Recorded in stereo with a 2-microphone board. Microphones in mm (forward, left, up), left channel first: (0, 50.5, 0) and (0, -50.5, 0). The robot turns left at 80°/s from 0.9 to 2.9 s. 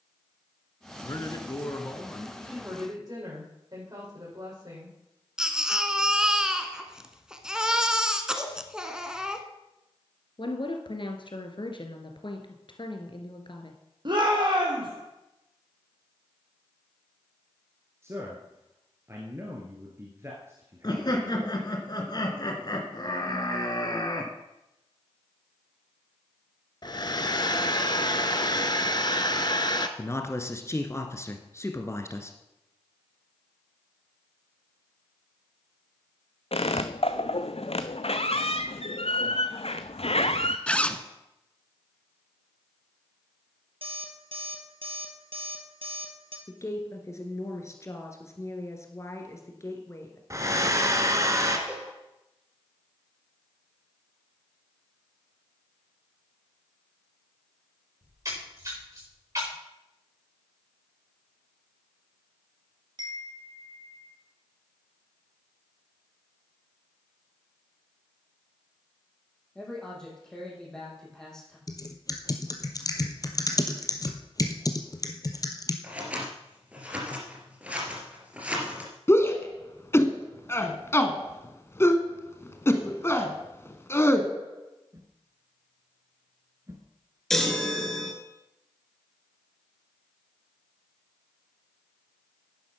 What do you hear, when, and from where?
1.0 s a man speaking: 120° left, 1.4 m; by 2.4 s 10° left, 1.4 m
2.5 s a woman speaking: straight ahead, 7.5 m; by 5.0 s 35° right, 7.5 m
5.4 s a baby crying: 10° right (ahead or behind), 1.2 m
10.4 s a woman speaking: 50° left (ahead or behind), 2.0 m
14.1 s a shout: 50° right (ahead or behind), 5 m
18.0 s a man speaking: 25° right (ahead or behind), 1.9 m
20.8 s laughter: 45° left (ahead or behind), 2.5 m
26.8 s a hair dryer: 45° left (ahead or behind), 0.9 m
30.0 s a man speaking: 25° left (ahead or behind), 1.6 m
36.5 s a squeak: 70° left (ahead or behind), 0.9 m
40.7 s a zipper: 10° left (ahead or behind), 0.6 m
43.8 s an alarm clock: 65° right (ahead or behind), 1.9 m
46.5 s a woman speaking: 30° left (ahead or behind), 2.5 m
50.3 s a hair dryer: 30° right (ahead or behind), 1.6 m
51.7 s a cowbell: 15° right (ahead or behind), 2 m
58.0 s a splash: 30° right (ahead or behind), 7 m
63.0 s a chime: 45° right (ahead or behind), 1.6 m
69.5 s a man speaking: 5° left (ahead or behind), 5.5 m
71.7 s typing on a keyboard: 35° left (ahead or behind), 1.3 m
75.8 s scissors: 10° right (ahead or behind), 3 m
79.1 s a shout: 25° left (ahead or behind), 1.3 m
84.9 s a whoosh: 30° right (ahead or behind), 2 m
87.3 s a chime: 5° left (ahead or behind), 1.9 m